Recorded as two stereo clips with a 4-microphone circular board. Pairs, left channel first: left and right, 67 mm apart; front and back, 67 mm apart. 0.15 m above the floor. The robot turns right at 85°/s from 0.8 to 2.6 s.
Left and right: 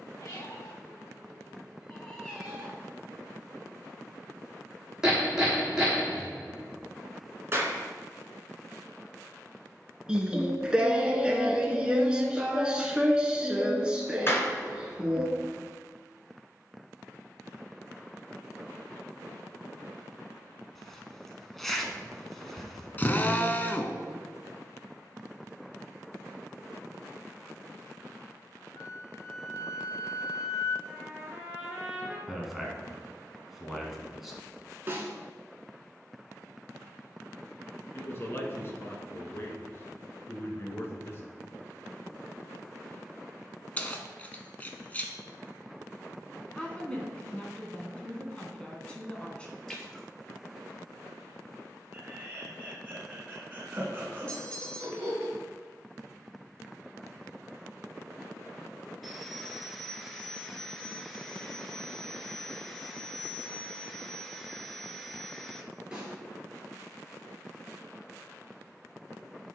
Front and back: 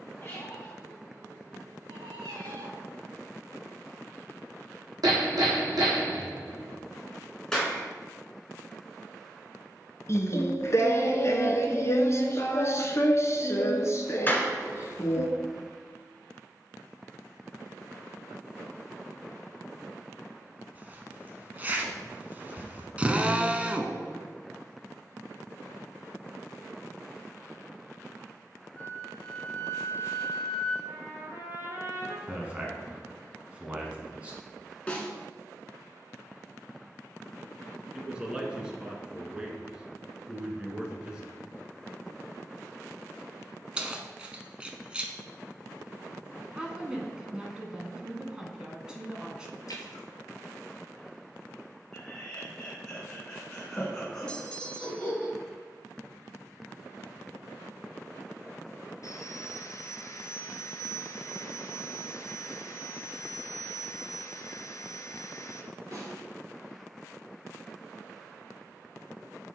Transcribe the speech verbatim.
Idéias para Schwächenspeck. Ja. Perfekt. Philanthropist. It was a likely spot for waiters who would be worth a visit. Half a minute connected them through the pump yard to the archway.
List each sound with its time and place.
0.2 s a squeak: 50° left, 1.7 m; by 2.8 s 160° right, 1.7 m
5.0 s hammering: 170° right, 3 m
7.5 s a clap: 75° right, 1.5 m
10.1 s singing: 20° right, 0.8 m
14.3 s a clap: 50° left, 1.7 m
20.8 s a zipper: 170° left, 0.9 m
23.0 s a drill: 125° left, 0.6 m
28.8 s a flute: 65° left, 0.9 m
30.9 s a trumpet: 160° right, 1.8 m
32.3 s a man speaking: 170° right, 1.1 m
34.9 s a snare drum: 60° right, 1.2 m
37.9 s a man speaking: 110° left, 1.4 m
43.8 s keys jangling: 125° left, 0.8 m
46.5 s a woman speaking: 125° left, 1.2 m
49.7 s a splash: 10° left, 1.3 m
51.9 s laughter: 65° right, 1.3 m
54.3 s a bell: 45° left, 0.9 m
59.0 s sawing: straight ahead, 0.8 m
65.9 s a snare drum: 165° right, 2.5 m